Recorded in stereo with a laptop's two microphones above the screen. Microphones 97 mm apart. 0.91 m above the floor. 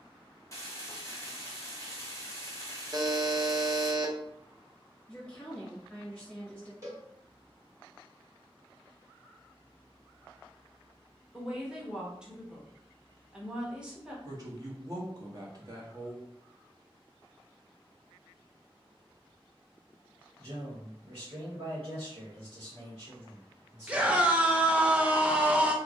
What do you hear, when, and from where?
0.5 s frying: 35° left (ahead or behind), 0.9 m
2.9 s a buzzer: 45° right (ahead or behind), 0.6 m
5.1 s a woman speaking: 10° left (ahead or behind), 1.1 m
6.8 s a cowbell: 30° right (ahead or behind), 1.4 m
11.3 s a woman speaking: 10° right (ahead or behind), 0.9 m
14.2 s a woman speaking: 40° right (ahead or behind), 1.3 m
20.4 s a man speaking: 70° right (ahead or behind), 1.6 m
23.9 s a scream: 15° right (ahead or behind), 0.5 m